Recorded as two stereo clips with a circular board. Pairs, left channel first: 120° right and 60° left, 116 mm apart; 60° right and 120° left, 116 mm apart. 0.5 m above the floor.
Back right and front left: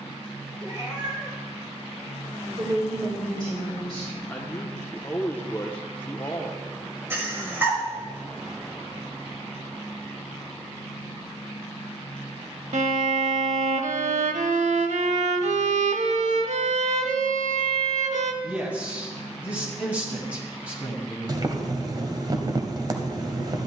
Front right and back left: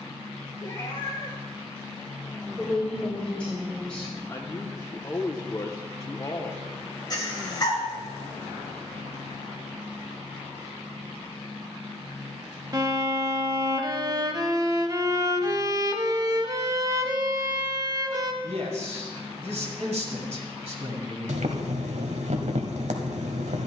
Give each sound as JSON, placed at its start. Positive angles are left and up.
{"t": 0.6, "sound": "a cat meowing", "azimuth_deg": 5, "distance_m": 3.0}
{"t": 2.6, "sound": "a woman speaking", "azimuth_deg": 20, "distance_m": 2.5}
{"t": 4.3, "sound": "a man speaking", "azimuth_deg": -65, "distance_m": 0.8}
{"t": 7.1, "sound": "breathing", "azimuth_deg": -10, "distance_m": 2.0}
{"t": 12.7, "sound": "a violin", "azimuth_deg": 65, "distance_m": 0.7}
{"t": 18.4, "sound": "a man speaking", "azimuth_deg": 140, "distance_m": 2.0}
{"t": 21.3, "sound": "boiling", "azimuth_deg": 115, "distance_m": 1.1}